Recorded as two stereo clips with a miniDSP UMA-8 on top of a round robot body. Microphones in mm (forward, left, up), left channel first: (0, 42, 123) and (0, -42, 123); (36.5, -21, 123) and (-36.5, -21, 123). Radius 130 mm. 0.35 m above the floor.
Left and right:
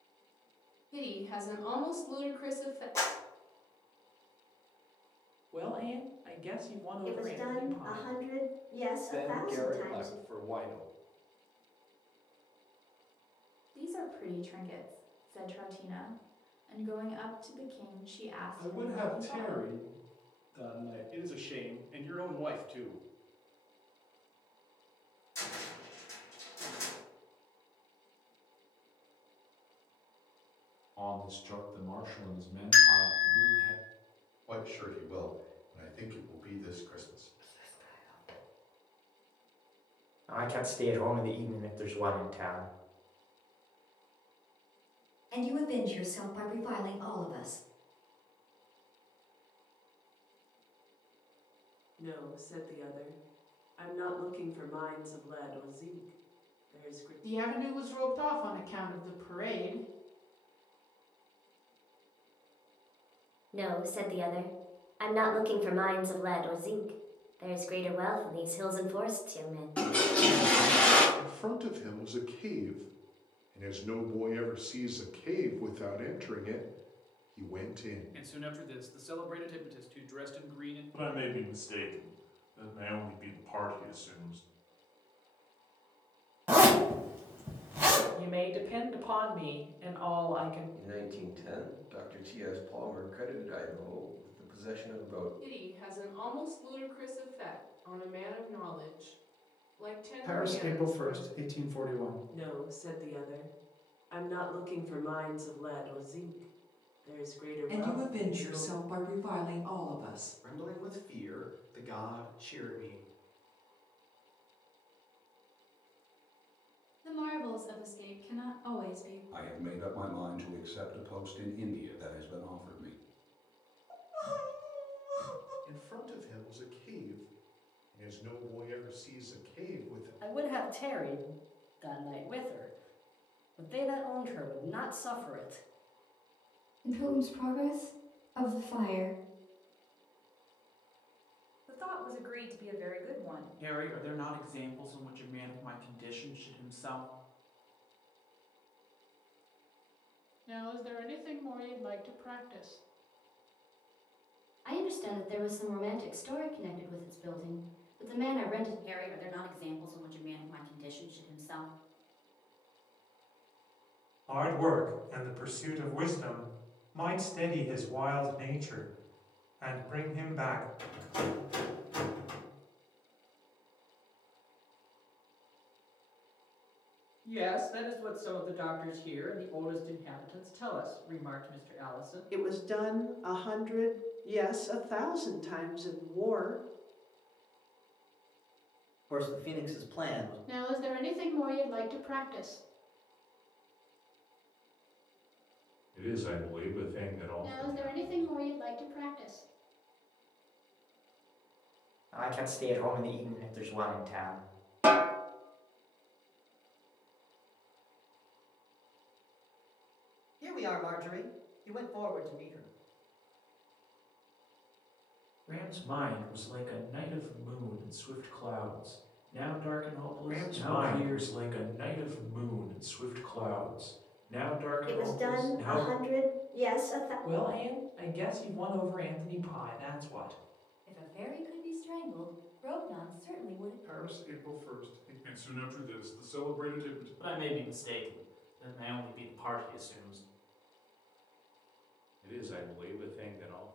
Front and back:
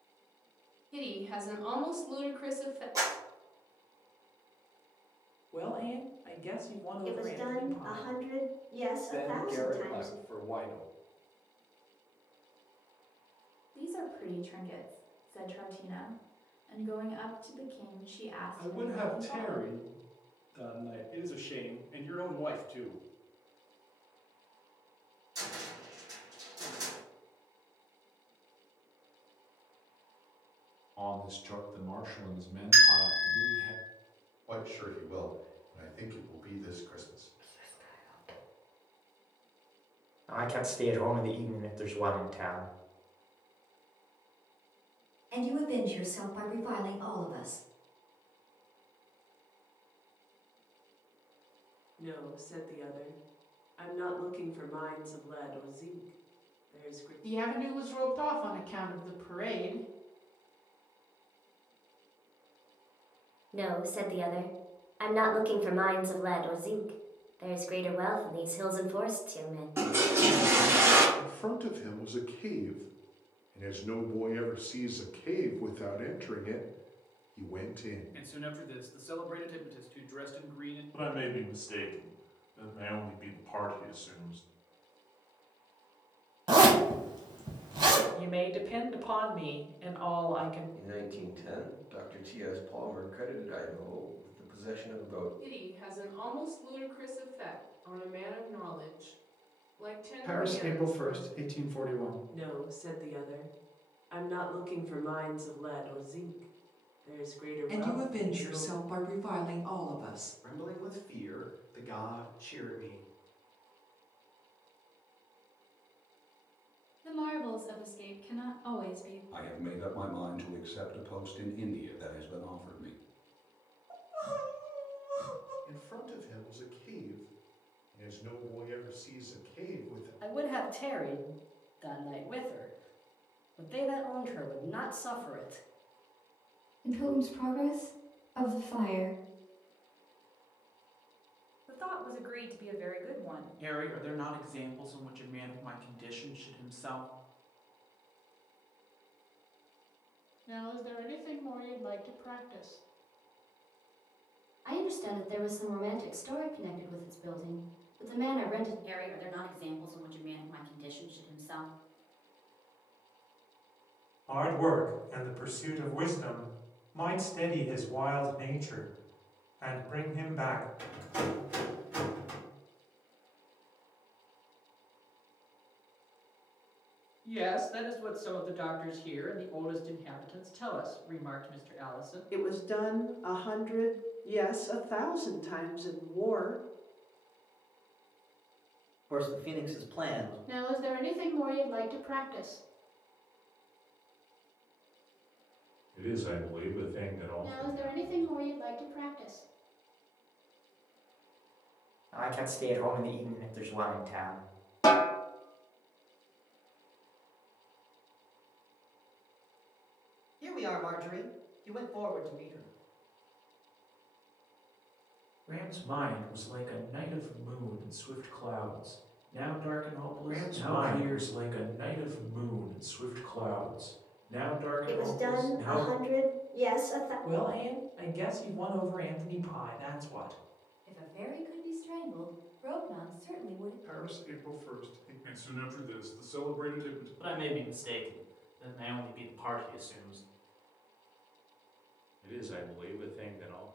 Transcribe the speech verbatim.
Pity has an almost ludicrous effect. Well, Anne, I guess you won over Anthony Pye. It was done a hundred, yes, a thousand Garrett times. Left for Whitehall. These are pretty trinkets, said Troutina, and going up to the king, she asked I would have Terry done that. It is a shame, and your own wife, too. On this truck, the marshal and his men pile up to be had. Quite sure he will, and I think it will be this Christmas. I can't stay at home in the evening if there's one in town. And you avenge yourself by reviling all of us. No, said the other. I'm not looking for mines of lead or zinc. There's the avenue was roped off on account of the parade. No, said the other. I'm not looking for mines of lead or zinc. There is greater wealth in these hills and forests, young men. In front of him was a cave, and as no boy ever sees a cave without entering it, he went in. And soon after this, the celebrated hypnotist who dressed in green and... But I may be mistaken. That may only be the part he assumes. You may depend upon me and all I can... In nineteen ten, Doctor T S Palmer credited Idaho with the possession of about... Pity has an almost ludicrous effect on a man of knowledge. Like ten Paris, April first, eighteen forty-one. No, said the other. I'm not looking for mines of lead or zinc. There is greater And you avenge yourself by reviling all of us. Trembling with fear, the god cheered me. The marvels of escape cannot always be. I have made up my mind to accept a post in India that has been offered me. In front of him was a cave, and as no boy ever sees a cave with him. I would have tarried that night with her, but they that owned her would not suffer it. In Pilgrim's Progress? Of the fire. The thought was agreed to be a very good one. Harry, are there not examples in which a man of my condition should himself... Now, is there anything more you'd like to practice? I understand that there was some romantic story connected with its building, but the man I rented... Harry, are there not examples in which a man of my condition should himself... Hard work and the pursuit of wisdom might steady his wild nature and bring him back. Yes, that is what some of the doctors here and the oldest inhabitants tell us, remarked Mister Allison. It was done a hundred, yes, a thousand times in war. Of course, the Phoenix's plan was... Now, is there anything more you'd like to practice? It is, I believe, a thing that all... Now, is there anything more you'd like to practice? I can't stay at home in the evening if there's one in town. Here we are, Marjorie. He went forward to meet her. Graham's mind was like a night of moon and swift clouds. Now dark and hopeless. Graham's mind was like a night of moon and swift clouds. Now dark and hopeless. It was done a hundred, yes, a thousand. Well, Anne, I guess you won over Anthony Pye, that's what. If a fairy could be strangled, Grosvenor certainly would. Paris, April first. And soon after this, the celebrated hypnotist. But I may be mistaken. That may only be the part he assumes. It is, I believe, a thing that all...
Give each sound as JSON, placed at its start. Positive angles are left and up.
{"t": 0.9, "sound": "a woman speaking", "azimuth_deg": 100, "distance_m": 1.1}
{"t": 3.0, "sound": "a clap", "azimuth_deg": 145, "distance_m": 1.2}
{"t": 5.5, "sound": "a woman speaking", "azimuth_deg": -20, "distance_m": 0.9}
{"t": 7.0, "sound": "a woman speaking", "azimuth_deg": 100, "distance_m": 1.3}
{"t": 9.1, "sound": "a man speaking", "azimuth_deg": 15, "distance_m": 1.0}
{"t": 13.8, "sound": "a woman speaking", "azimuth_deg": 10, "distance_m": 1.2}
{"t": 18.6, "sound": "a man speaking", "azimuth_deg": 80, "distance_m": 1.4}
{"t": 21.1, "sound": "a man speaking", "azimuth_deg": -15, "distance_m": 1.1}
{"t": 25.4, "sound": "a cupboard door", "azimuth_deg": 145, "distance_m": 1.3}
{"t": 31.0, "sound": "a man speaking", "azimuth_deg": 85, "distance_m": 1.8}
{"t": 32.7, "sound": "a bell", "azimuth_deg": 125, "distance_m": 0.9}
{"t": 34.5, "sound": "a man speaking", "azimuth_deg": 150, "distance_m": 2.0}
{"t": 37.4, "sound": "whispering", "azimuth_deg": 115, "distance_m": 1.7}
{"t": 40.3, "sound": "a man speaking", "azimuth_deg": -105, "distance_m": 0.8}
{"t": 45.3, "sound": "a woman speaking", "azimuth_deg": 125, "distance_m": 2.0}
{"t": 52.0, "sound": "a woman speaking", "azimuth_deg": 50, "distance_m": 1.5}
{"t": 57.2, "sound": "a woman speaking", "azimuth_deg": 65, "distance_m": 1.4}
{"t": 63.5, "sound": "a woman speaking", "azimuth_deg": -140, "distance_m": 0.8}
{"t": 69.8, "sound": "a toilet flushing", "azimuth_deg": 155, "distance_m": 0.8}
{"t": 71.2, "sound": "a man speaking", "azimuth_deg": -25, "distance_m": 0.8}
{"t": 78.1, "sound": "a man speaking", "azimuth_deg": 5, "distance_m": 0.9}
{"t": 80.9, "sound": "a man speaking", "azimuth_deg": 60, "distance_m": 0.9}
{"t": 86.5, "sound": "a zipper", "azimuth_deg": -160, "distance_m": 0.8}
{"t": 88.1, "sound": "a woman speaking", "azimuth_deg": -105, "distance_m": 0.8}
{"t": 90.8, "sound": "a man speaking", "azimuth_deg": -145, "distance_m": 1.2}
{"t": 95.4, "sound": "a woman speaking", "azimuth_deg": 160, "distance_m": 1.8}
{"t": 100.2, "sound": "a man speaking", "azimuth_deg": 75, "distance_m": 1.1}
{"t": 102.3, "sound": "a woman speaking", "azimuth_deg": 105, "distance_m": 1.6}
{"t": 107.7, "sound": "a woman speaking", "azimuth_deg": -100, "distance_m": 1.3}
{"t": 110.4, "sound": "a man speaking", "azimuth_deg": 35, "distance_m": 1.2}
{"t": 117.0, "sound": "a woman speaking", "azimuth_deg": 60, "distance_m": 1.4}
{"t": 119.3, "sound": "a man speaking", "azimuth_deg": -40, "distance_m": 1.4}
{"t": 123.9, "sound": "crying", "azimuth_deg": 135, "distance_m": 1.2}
{"t": 125.7, "sound": "a man speaking", "azimuth_deg": 15, "distance_m": 1.4}
{"t": 130.2, "sound": "a man speaking", "azimuth_deg": 50, "distance_m": 0.9}
{"t": 136.8, "sound": "a woman speaking", "azimuth_deg": 65, "distance_m": 1.8}
{"t": 141.7, "sound": "a woman speaking", "azimuth_deg": -130, "distance_m": 0.9}
{"t": 143.6, "sound": "a woman speaking", "azimuth_deg": 95, "distance_m": 0.8}
{"t": 150.5, "sound": "a woman speaking", "azimuth_deg": -10, "distance_m": 1.1}
{"t": 154.7, "sound": "a woman speaking", "azimuth_deg": 160, "distance_m": 1.8}
{"t": 158.8, "sound": "a woman speaking", "azimuth_deg": 130, "distance_m": 1.7}
{"t": 164.3, "sound": "a man speaking", "azimuth_deg": 15, "distance_m": 1.3}
{"t": 170.8, "sound": "a rattle", "azimuth_deg": 110, "distance_m": 1.3}
{"t": 177.2, "sound": "a woman speaking", "azimuth_deg": 75, "distance_m": 1.4}
{"t": 182.3, "sound": "a woman speaking", "azimuth_deg": 5, "distance_m": 0.9}
{"t": 189.1, "sound": "a man speaking", "azimuth_deg": 130, "distance_m": 1.0}
{"t": 190.5, "sound": "a woman speaking", "azimuth_deg": -170, "distance_m": 0.9}
{"t": 195.9, "sound": "a man speaking", "azimuth_deg": 165, "distance_m": 1.5}
{"t": 197.4, "sound": "a woman speaking", "azimuth_deg": 175, "distance_m": 1.8}
{"t": 202.1, "sound": "a man speaking", "azimuth_deg": -155, "distance_m": 1.3}
{"t": 204.8, "sound": "a snare drum", "azimuth_deg": -25, "distance_m": 0.8}
{"t": 210.4, "sound": "a man speaking", "azimuth_deg": 100, "distance_m": 1.7}
{"t": 215.5, "sound": "a man speaking", "azimuth_deg": 145, "distance_m": 1.8}
{"t": 220.3, "sound": "a man speaking", "azimuth_deg": 165, "distance_m": 1.8}
{"t": 224.9, "sound": "a woman speaking", "azimuth_deg": 150, "distance_m": 1.7}
{"t": 227.2, "sound": "a woman speaking", "azimuth_deg": 160, "distance_m": 1.5}
{"t": 230.9, "sound": "a woman speaking", "azimuth_deg": 155, "distance_m": 1.8}
{"t": 233.8, "sound": "a man speaking", "azimuth_deg": -100, "distance_m": 1.0}
{"t": 235.2, "sound": "a man speaking", "azimuth_deg": 155, "distance_m": 1.5}
{"t": 237.2, "sound": "a man speaking", "azimuth_deg": 115, "distance_m": 1.7}
{"t": 242.2, "sound": "a man speaking", "azimuth_deg": -115, "distance_m": 0.8}